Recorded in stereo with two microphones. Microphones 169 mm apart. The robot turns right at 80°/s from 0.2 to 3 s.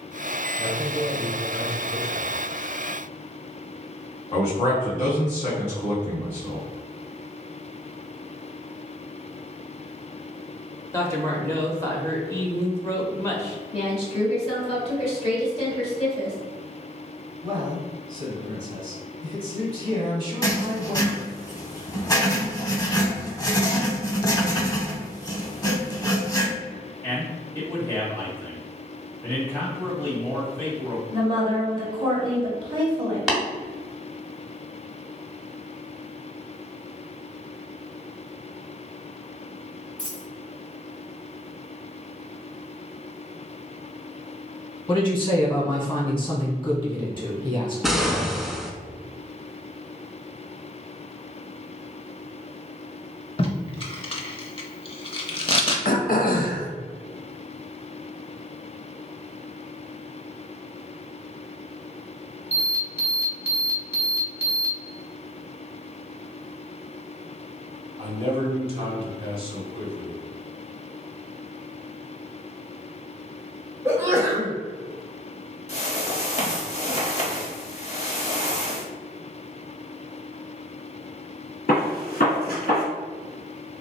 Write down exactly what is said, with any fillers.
I was perhaps a dozen seconds collecting myself. Doctor Martineau thought her evening throat much. Yeah, and she drew herself up to her straightest and her stiffest. Well, said the princess, if it sleeps here, I'm sure I won't. And it would have, I think, an incomparably more favorable. The mother with a courtly but playful air. What did you say about my finding something good to get into? He asked. I never knew time to pass so quickly.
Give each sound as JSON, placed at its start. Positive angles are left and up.
{"t": 0.6, "sound": "a man speaking", "azimuth_deg": -25, "distance_m": 1.2}
{"t": 4.3, "sound": "a man speaking", "side_deg": 35, "distance_m": 1.8}
{"t": 10.9, "sound": "a man speaking", "side_deg": 15, "distance_m": 0.8}
{"t": 13.7, "sound": "a woman speaking", "side_deg": 40, "distance_m": 1.8}
{"t": 17.4, "sound": "a man speaking", "side_deg": -20, "distance_m": 1.5}
{"t": 20.4, "sound": "writing", "side_deg": 20, "distance_m": 0.7}
{"t": 27.0, "sound": "a man speaking", "side_deg": 15, "distance_m": 1.2}
{"t": 31.1, "sound": "a woman speaking", "side_deg": -30, "distance_m": 1.3}
{"t": 33.3, "sound": "tapping", "side_deg": -5, "distance_m": 1.4}
{"t": 40.0, "sound": "a dropped coin", "side_deg": 45, "distance_m": 1.4}
{"t": 44.9, "sound": "a woman speaking", "side_deg": 30, "distance_m": 1.7}
{"t": 47.8, "sound": "an explosion", "side_deg": 0, "distance_m": 0.6}
{"t": 53.4, "sound": "tape being pulled", "side_deg": 30, "distance_m": 0.6}
{"t": 55.9, "sound": "throat clearing", "side_deg": 55, "distance_m": 0.6}
{"t": 62.5, "sound": "an alarm", "side_deg": -15, "distance_m": 1.3}
{"t": 68.0, "sound": "a man speaking", "side_deg": -35, "distance_m": 1.2}
{"t": 73.8, "sound": "a sneeze", "side_deg": -15, "distance_m": 0.9}
{"t": 75.7, "sound": "a whoosh", "side_deg": 40, "distance_m": 1.1}
{"t": 81.7, "sound": "a gunshot", "side_deg": 65, "distance_m": 1.6}